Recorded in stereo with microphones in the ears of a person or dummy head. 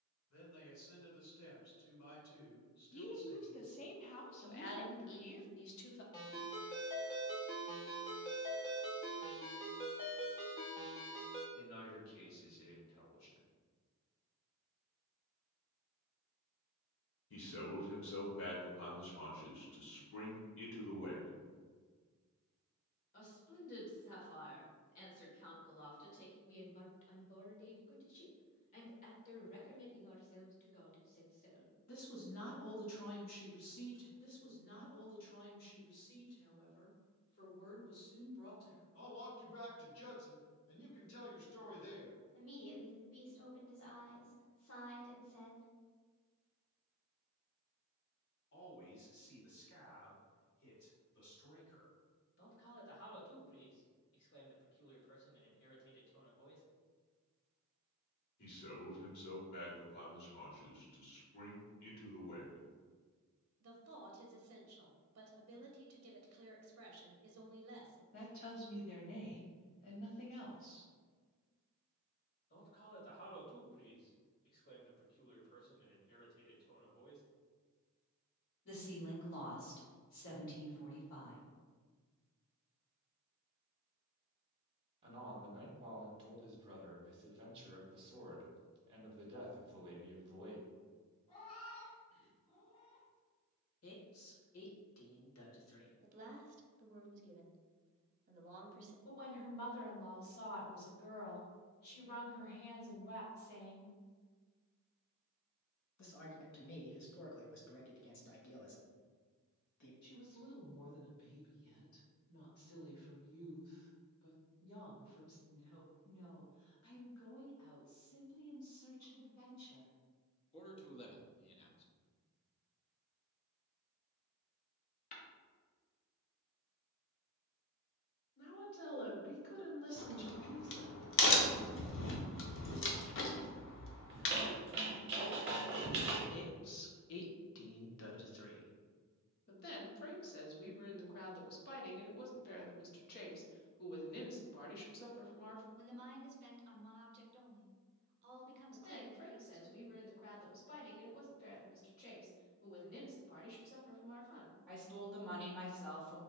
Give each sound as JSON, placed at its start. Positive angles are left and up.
{"t": 0.3, "sound": "a man speaking", "side_deg": 75, "distance_m": 1.7}
{"t": 2.9, "sound": "a woman speaking", "side_deg": 40, "distance_m": 0.7}
{"t": 4.4, "sound": "a woman speaking", "side_deg": 65, "distance_m": 0.7}
{"t": 6.1, "sound": "a ringtone", "side_deg": 25, "distance_m": 0.9}
{"t": 11.5, "sound": "a man speaking", "side_deg": 75, "distance_m": 1.5}
{"t": 17.3, "sound": "a man speaking", "side_deg": 65, "distance_m": 1.0}
{"t": 23.1, "sound": "a woman speaking", "side_deg": 50, "distance_m": 1.5}
{"t": 26.5, "sound": "a woman speaking", "side_deg": 45, "distance_m": 1.4}
{"t": 31.9, "sound": "a woman speaking", "side_deg": 85, "distance_m": 1.3}
{"t": 34.2, "sound": "a woman speaking", "side_deg": 55, "distance_m": 1.8}
{"t": 38.9, "sound": "a man speaking", "side_deg": 75, "distance_m": 1.5}
{"t": 42.3, "sound": "a woman speaking", "side_deg": 75, "distance_m": 1.0}
{"t": 48.5, "sound": "a man speaking", "side_deg": 60, "distance_m": 2.0}
{"t": 52.4, "sound": "a man speaking", "side_deg": 70, "distance_m": 1.5}
{"t": 58.4, "sound": "a man speaking", "side_deg": 55, "distance_m": 1.7}
{"t": 63.6, "sound": "a woman speaking", "side_deg": -65, "distance_m": 0.6}
{"t": 68.1, "sound": "a woman speaking", "side_deg": 55, "distance_m": 0.7}
{"t": 72.5, "sound": "a man speaking", "side_deg": 45, "distance_m": 1.7}
{"t": 78.7, "sound": "a woman speaking", "side_deg": 70, "distance_m": 1.6}
{"t": 85.0, "sound": "a man speaking", "side_deg": -25, "distance_m": 1.0}
{"t": 91.3, "sound": "a cat meowing", "side_deg": 35, "distance_m": 0.7}
{"t": 93.8, "sound": "a woman speaking", "side_deg": 80, "distance_m": 1.2}
{"t": 96.0, "sound": "a woman speaking", "side_deg": -40, "distance_m": 0.9}
{"t": 99.0, "sound": "a woman speaking", "side_deg": 55, "distance_m": 1.9}
{"t": 106.0, "sound": "a man speaking", "side_deg": 75, "distance_m": 1.3}
{"t": 110.0, "sound": "a woman speaking", "side_deg": 80, "distance_m": 1.7}
{"t": 115.5, "sound": "a woman speaking", "side_deg": 80, "distance_m": 1.5}
{"t": 120.5, "sound": "a man speaking", "side_deg": 35, "distance_m": 0.8}
{"t": 125.1, "sound": "tapping", "side_deg": 45, "distance_m": 0.9}
{"t": 128.4, "sound": "a woman speaking", "side_deg": 60, "distance_m": 1.8}
{"t": 130.0, "sound": "a crack", "side_deg": 55, "distance_m": 0.5}
{"t": 134.1, "sound": "a squeak", "side_deg": -25, "distance_m": 0.5}
{"t": 136.3, "sound": "a woman speaking", "side_deg": 75, "distance_m": 0.9}
{"t": 139.5, "sound": "a woman speaking", "side_deg": 50, "distance_m": 1.0}
{"t": 145.8, "sound": "a woman speaking", "side_deg": -35, "distance_m": 1.1}
{"t": 148.7, "sound": "a woman speaking", "side_deg": 45, "distance_m": 1.5}
{"t": 154.7, "sound": "a woman speaking", "side_deg": 5, "distance_m": 0.8}